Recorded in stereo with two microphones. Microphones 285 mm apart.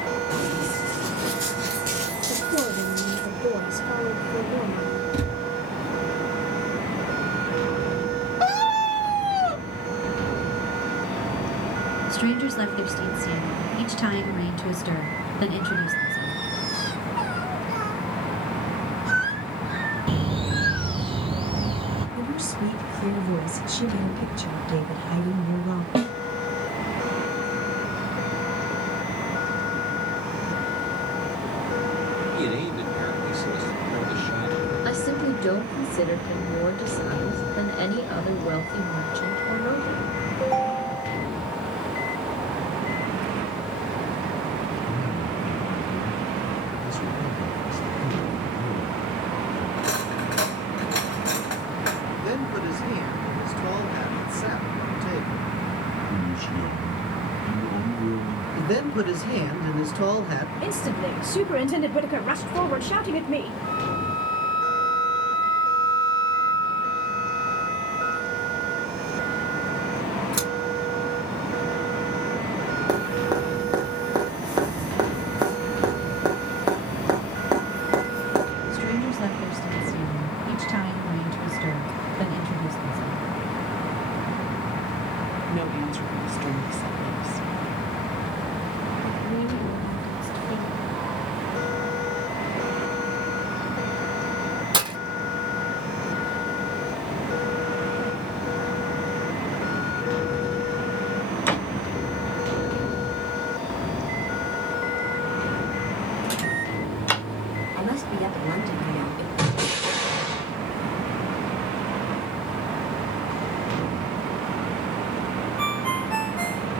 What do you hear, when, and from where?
0.3 s running footsteps: 60° right (ahead or behind), 2.5 m; by 3.3 s 20° left (ahead or behind), 1.7 m
2.3 s a woman speaking: 75° right (ahead or behind), 2.5 m
5.1 s a thud: 40° right (ahead or behind), 2.5 m
8.4 s a scream: 20° left (ahead or behind), 1.2 m
12.1 s a woman speaking: 50° left (ahead or behind), 0.8 m
15.6 s singing: 45° right (ahead or behind), 2.0 m
20.1 s a bird: 20° right (ahead or behind), 0.5 m
22.2 s a woman speaking: 75° right (ahead or behind), 1.6 m
25.9 s a snare drum: 20° right (ahead or behind), 1.1 m
32.3 s a man speaking: 35° right (ahead or behind), 1.6 m
34.9 s a woman speaking: 55° left (ahead or behind), 1.3 m
40.4 s a ringtone: 15° right (ahead or behind), 0.5 m
44.9 s a man speaking: 35° right (ahead or behind), 3.5 m
49.8 s cutlery clinking: 60° left (ahead or behind), 1.2 m
52.1 s a man speaking: 50° right (ahead or behind), 2.0 m
56.1 s a man speaking: 55° right (ahead or behind), 3 m
58.6 s a man speaking: 55° right (ahead or behind), 1.1 m
60.6 s a woman speaking: 25° left (ahead or behind), 1.6 m
63.6 s a flute: 45° right (ahead or behind), 0.7 m
70.3 s scissors: 60° right (ahead or behind), 2.5 m
72.9 s dripping: 15° right (ahead or behind), 1.4 m
78.7 s a woman speaking: 10° left (ahead or behind), 1.2 m
85.5 s a woman speaking: 25° right (ahead or behind), 1.0 m
89.0 s a woman speaking: 55° left (ahead or behind), 0.9 m
94.7 s breaking glass: 15° right (ahead or behind), 0.8 m
101.5 s a door slam: 5° left (ahead or behind), 0.8 m
106.2 s a microwave: 45° right (ahead or behind), 1.0 m
107.8 s a woman speaking: 65° right (ahead or behind), 2.5 m
109.4 s an explosion: 20° right (ahead or behind), 2.5 m
115.6 s a ringtone: 5° left (ahead or behind), 1.0 m